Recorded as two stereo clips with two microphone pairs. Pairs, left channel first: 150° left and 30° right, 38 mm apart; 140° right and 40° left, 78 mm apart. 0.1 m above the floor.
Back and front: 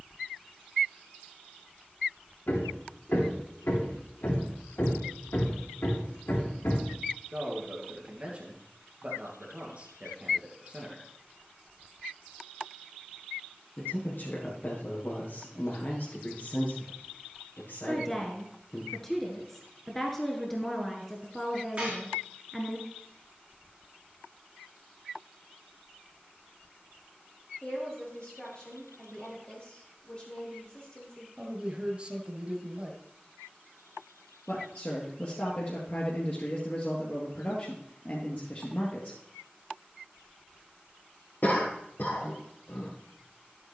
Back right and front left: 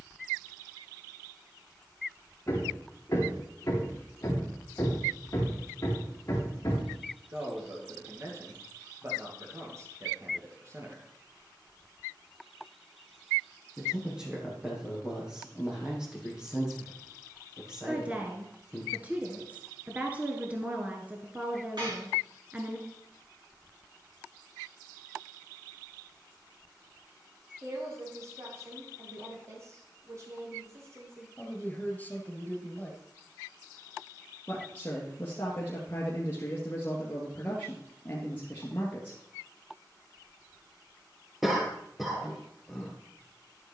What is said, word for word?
Dahl would vote for the convention, but not for Haas, their candidate for senator. The temperature of Bethel was, in the highest degree, sensitive, exciting. For a day, for two days, the bachelors were demoralized at the fall of their leader, and then... Here was the destruction of the edifice, which made consistency. Probably heard something you didn't like. What, sir? The stoppage of private industry is the result of overproduction and insufficient markets.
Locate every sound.
2.5 s hammering: 165° left, 3.5 m
7.3 s a man speaking: 10° left, 2.5 m
13.8 s a man speaking: 120° left, 4.5 m
17.9 s a woman speaking: 75° left, 1.3 m
21.8 s dishes clattering: 30° left, 4.5 m
27.6 s a woman speaking: 90° left, 4.5 m
31.4 s a man speaking: 85° right, 1.6 m
34.5 s a man speaking: 165° left, 1.9 m
41.4 s a cough: 125° left, 2 m